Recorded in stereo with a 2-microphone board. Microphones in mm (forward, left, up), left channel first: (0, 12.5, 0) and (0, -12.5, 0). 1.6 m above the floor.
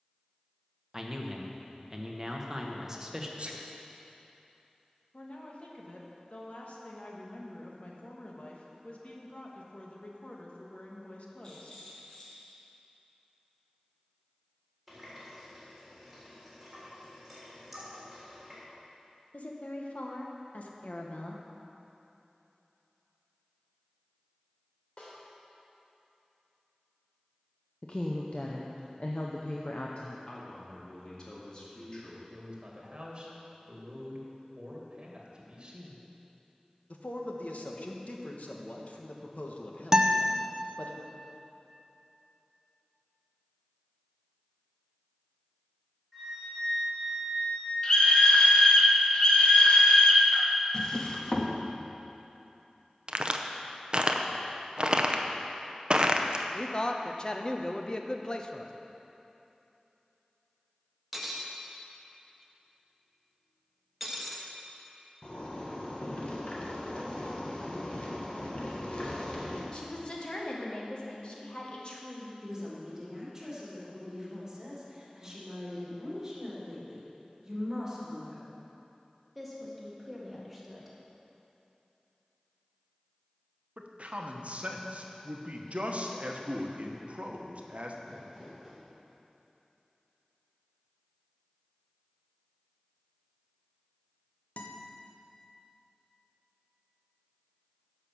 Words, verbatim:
I knew him, and you now find why suspicious. For now I think of it, the last thing I remember of my former life was being brought before the recorder for wearing boys' clothes. "Is it very far?" asked Arabella. The king looked at it and held the paper out to him. How long are you willing to tell his future? There was not a house, a road, or a path to be seen. The form of the assumption differed somewhat from the proposal of Helen, but We thought that Chattanooga would be a good place for us. She was determined to make us think she had a truly She was a leading actress of the Comédie Française, and she married an Englishman lately. You must know her. This was to be clearly understood. But common sense would be just as good in prose as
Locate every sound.
0.9 s a man speaking: 20° right (ahead or behind), 1.2 m
3.4 s a sneeze: 45° right (ahead or behind), 1.4 m
5.1 s a woman speaking: 55° left (ahead or behind), 1.6 m
11.4 s a rattle: 30° left (ahead or behind), 2.5 m
14.9 s a running tap: centre (ahead or behind), 3.5 m
19.3 s a woman speaking: 65° left (ahead or behind), 1.3 m
25.0 s a snare drum: 45° left (ahead or behind), 3 m
27.8 s a woman speaking: 50° left (ahead or behind), 0.7 m
30.3 s a man speaking: 30° left (ahead or behind), 2.5 m
32.3 s a man speaking: 35° right (ahead or behind), 1.9 m
36.9 s a man speaking: 70° left (ahead or behind), 1.2 m
39.9 s a guitar: 25° right (ahead or behind), 0.6 m
46.1 s a flute: 10° left (ahead or behind), 3.5 m
47.8 s a scream: 35° left (ahead or behind), 1.4 m
50.7 s a drawer: 30° left (ahead or behind), 1.0 m
53.1 s a crack: 35° right (ahead or behind), 0.6 m
56.5 s a man speaking: 30° left (ahead or behind), 0.7 m
61.1 s cutlery clinking: centre (ahead or behind), 1.1 m
65.2 s a zipper: 45° left (ahead or behind), 1.6 m
69.7 s a woman speaking: 40° left (ahead or behind), 1.7 m
72.4 s a woman speaking: 15° right (ahead or behind), 2.5 m
79.3 s a woman speaking: 5° left (ahead or behind), 1.9 m
83.8 s a man speaking: 60° right (ahead or behind), 1.0 m
88.0 s crumpling: 5° left (ahead or behind), 3.5 m
94.6 s a guitar: 70° left (ahead or behind), 1.0 m